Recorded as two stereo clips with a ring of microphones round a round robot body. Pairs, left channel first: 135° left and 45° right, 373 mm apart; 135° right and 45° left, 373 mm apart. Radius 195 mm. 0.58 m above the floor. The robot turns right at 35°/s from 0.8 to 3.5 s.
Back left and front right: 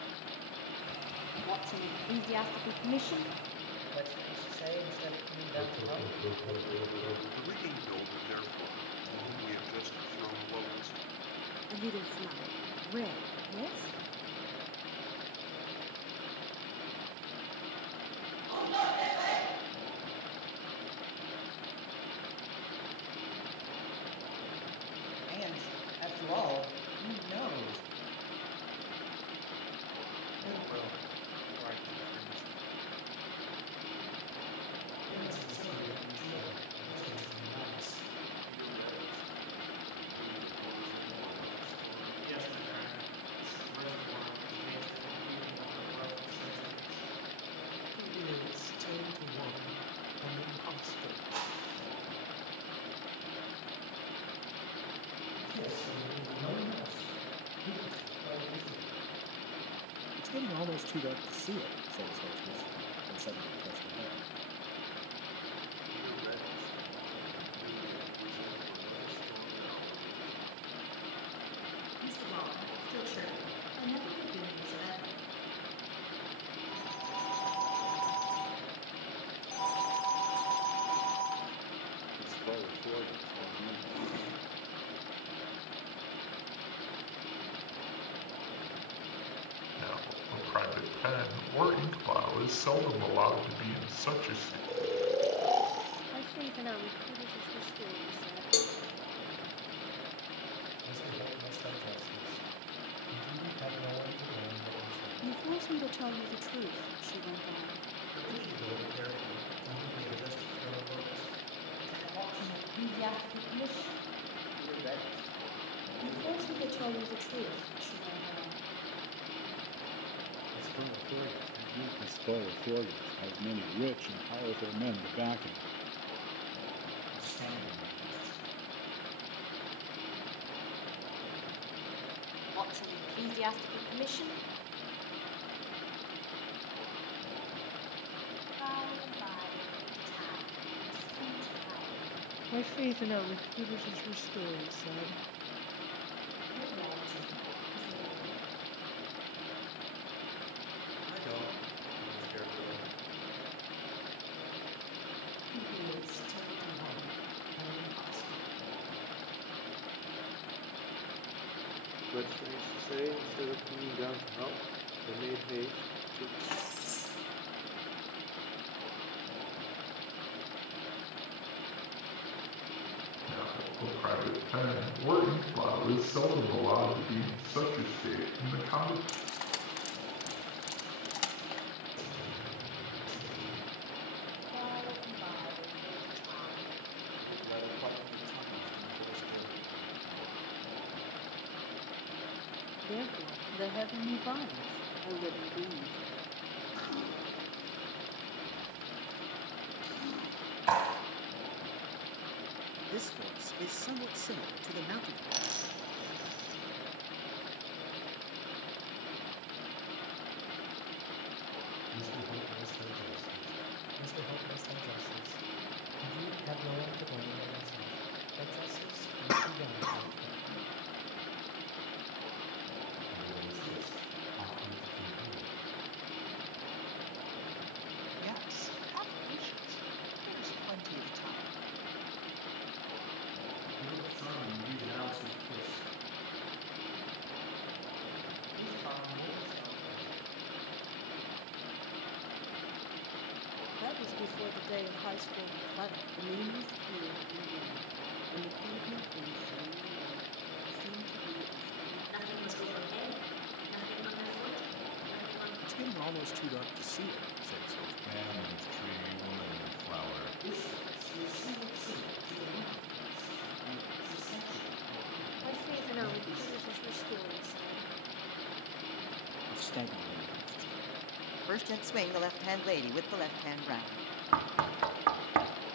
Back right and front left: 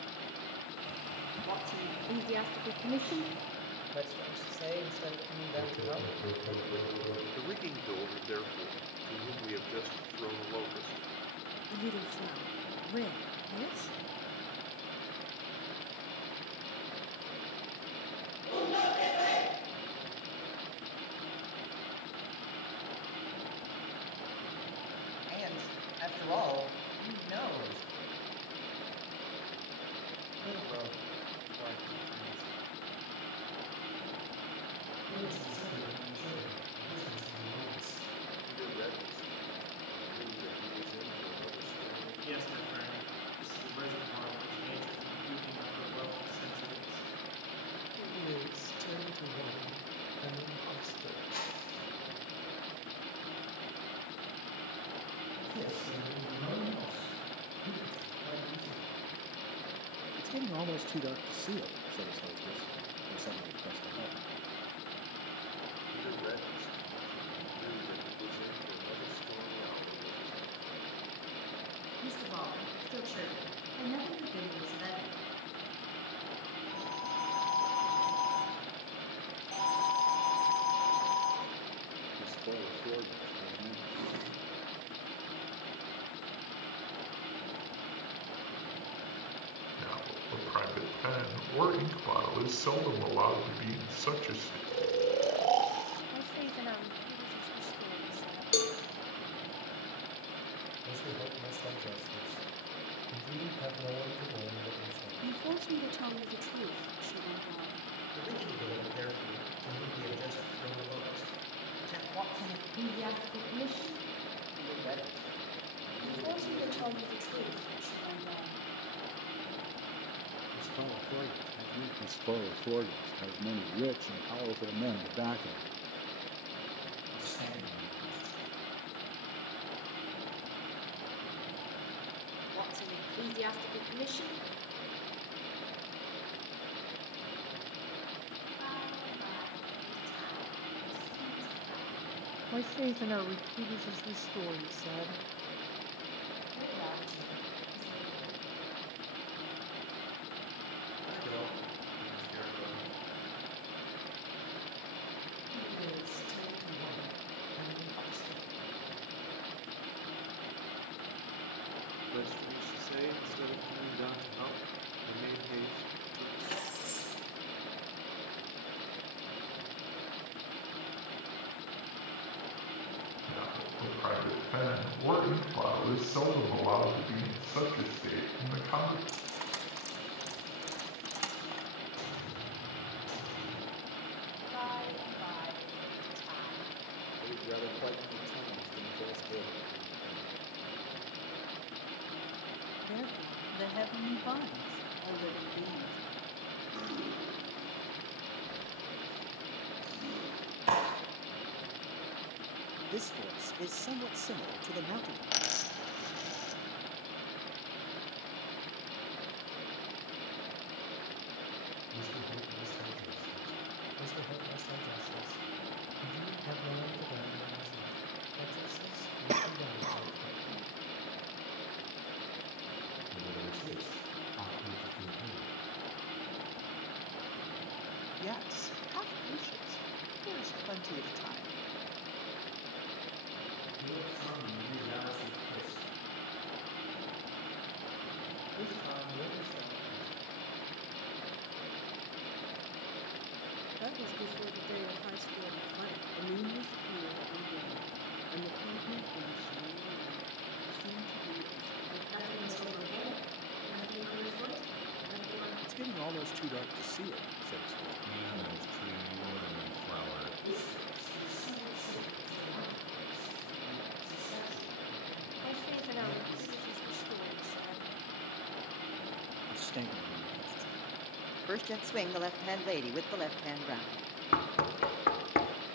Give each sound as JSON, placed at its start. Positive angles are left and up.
{"t": 1.5, "sound": "a woman speaking", "azimuth_deg": 75, "distance_m": 1.5}
{"t": 3.9, "sound": "a man speaking", "azimuth_deg": -45, "distance_m": 3.0}
{"t": 5.5, "sound": "laughter", "azimuth_deg": 170, "distance_m": 10.0}
{"t": 7.3, "sound": "a man speaking", "azimuth_deg": 140, "distance_m": 2.0}
{"t": 11.7, "sound": "a woman speaking", "azimuth_deg": -125, "distance_m": 0.9}
{"t": 18.4, "sound": "a shout", "azimuth_deg": -65, "distance_m": 2.5}
{"t": 25.3, "sound": "a man speaking", "azimuth_deg": -150, "distance_m": 4.0}
{"t": 30.4, "sound": "a man speaking", "azimuth_deg": 125, "distance_m": 3.5}
{"t": 35.1, "sound": "a man speaking", "azimuth_deg": 120, "distance_m": 6.5}
{"t": 38.5, "sound": "a man speaking", "azimuth_deg": -75, "distance_m": 3.5}
{"t": 42.2, "sound": "a man speaking", "azimuth_deg": -80, "distance_m": 7.5}
{"t": 47.9, "sound": "a woman speaking", "azimuth_deg": 165, "distance_m": 2.5}
{"t": 51.3, "sound": "a whoosh", "azimuth_deg": -70, "distance_m": 1.3}
{"t": 55.4, "sound": "a man speaking", "azimuth_deg": 140, "distance_m": 6.5}
{"t": 60.1, "sound": "a man speaking", "azimuth_deg": -10, "distance_m": 1.0}
{"t": 65.9, "sound": "a man speaking", "azimuth_deg": -85, "distance_m": 3.0}
{"t": 72.0, "sound": "a woman speaking", "azimuth_deg": 135, "distance_m": 6.5}
{"t": 76.7, "sound": "a phone ringing", "azimuth_deg": 155, "distance_m": 8.5}
{"t": 82.2, "sound": "a man speaking", "azimuth_deg": 110, "distance_m": 1.5}
{"t": 83.9, "sound": "a drawer", "azimuth_deg": 90, "distance_m": 1.6}
{"t": 89.8, "sound": "a man speaking", "azimuth_deg": 95, "distance_m": 3.0}
{"t": 94.7, "sound": "snoring", "azimuth_deg": 35, "distance_m": 1.2}
{"t": 96.1, "sound": "a woman speaking", "azimuth_deg": -130, "distance_m": 1.2}
{"t": 98.5, "sound": "a cowbell", "azimuth_deg": 170, "distance_m": 2.0}
{"t": 100.8, "sound": "a man speaking", "azimuth_deg": -50, "distance_m": 4.0}
{"t": 105.2, "sound": "a woman speaking", "azimuth_deg": 80, "distance_m": 1.3}
{"t": 108.2, "sound": "a man speaking", "azimuth_deg": -65, "distance_m": 9.5}
{"t": 112.1, "sound": "a woman speaking", "azimuth_deg": 135, "distance_m": 4.5}
{"t": 114.6, "sound": "a man speaking", "azimuth_deg": 120, "distance_m": 3.5}
{"t": 116.0, "sound": "a woman speaking", "azimuth_deg": -155, "distance_m": 3.5}
{"t": 120.5, "sound": "a man speaking", "azimuth_deg": -95, "distance_m": 1.4}
{"t": 122.0, "sound": "a man speaking", "azimuth_deg": -15, "distance_m": 0.6}
{"t": 127.1, "sound": "a man speaking", "azimuth_deg": -85, "distance_m": 4.0}
{"t": 132.5, "sound": "a woman speaking", "azimuth_deg": 165, "distance_m": 2.0}
{"t": 138.6, "sound": "a woman speaking", "azimuth_deg": 160, "distance_m": 5.5}
{"t": 142.5, "sound": "a woman speaking", "azimuth_deg": 110, "distance_m": 0.9}
{"t": 146.5, "sound": "a woman speaking", "azimuth_deg": -155, "distance_m": 6.5}
{"t": 151.1, "sound": "a man speaking", "azimuth_deg": 160, "distance_m": 8.0}
{"t": 155.5, "sound": "a woman speaking", "azimuth_deg": -175, "distance_m": 4.5}
{"t": 162.1, "sound": "a man speaking", "azimuth_deg": 40, "distance_m": 1.3}
{"t": 166.4, "sound": "keys jangling", "azimuth_deg": 155, "distance_m": 5.0}
{"t": 173.3, "sound": "a man speaking", "azimuth_deg": -170, "distance_m": 4.5}
{"t": 179.1, "sound": "cutlery clinking", "azimuth_deg": 130, "distance_m": 3.0}
{"t": 182.0, "sound": "an explosion", "azimuth_deg": -155, "distance_m": 3.0}
{"t": 184.5, "sound": "a woman speaking", "azimuth_deg": -125, "distance_m": 3.5}
{"t": 187.1, "sound": "a man speaking", "azimuth_deg": -75, "distance_m": 2.5}
{"t": 192.8, "sound": "a woman speaking", "azimuth_deg": -140, "distance_m": 1.5}
{"t": 196.6, "sound": "dripping", "azimuth_deg": 125, "distance_m": 7.0}
{"t": 200.7, "sound": "a clap", "azimuth_deg": -30, "distance_m": 2.0}
{"t": 202.9, "sound": "a man speaking", "azimuth_deg": -15, "distance_m": 0.6}
{"t": 205.3, "sound": "a dropped coin", "azimuth_deg": -125, "distance_m": 1.2}
{"t": 211.9, "sound": "a man speaking", "azimuth_deg": -170, "distance_m": 4.5}
{"t": 214.0, "sound": "a man speaking", "azimuth_deg": 170, "distance_m": 3.0}
{"t": 219.3, "sound": "a cough", "azimuth_deg": 110, "distance_m": 1.3}
{"t": 223.1, "sound": "a man speaking", "azimuth_deg": -60, "distance_m": 6.5}
{"t": 228.2, "sound": "a woman speaking", "azimuth_deg": -55, "distance_m": 1.6}
{"t": 233.8, "sound": "a man speaking", "azimuth_deg": -135, "distance_m": 7.5}
{"t": 238.6, "sound": "a man speaking", "azimuth_deg": -70, "distance_m": 3.0}
{"t": 243.8, "sound": "a woman speaking", "azimuth_deg": 105, "distance_m": 1.4}
{"t": 246.2, "sound": "a woman speaking", "azimuth_deg": -95, "distance_m": 1.3}
{"t": 252.1, "sound": "a woman speaking", "azimuth_deg": 120, "distance_m": 6.5}
{"t": 255.6, "sound": "a man speaking", "azimuth_deg": 135, "distance_m": 0.7}
{"t": 258.1, "sound": "a man speaking", "azimuth_deg": 95, "distance_m": 3.5}
{"t": 260.4, "sound": "a man speaking", "azimuth_deg": -155, "distance_m": 7.5}
{"t": 265.4, "sound": "a woman speaking", "azimuth_deg": -170, "distance_m": 2.0}
{"t": 269.5, "sound": "a man speaking", "azimuth_deg": 85, "distance_m": 0.7}
{"t": 271.5, "sound": "a woman speaking", "azimuth_deg": 135, "distance_m": 0.9}
{"t": 274.3, "sound": "knocking", "azimuth_deg": -70, "distance_m": 1.2}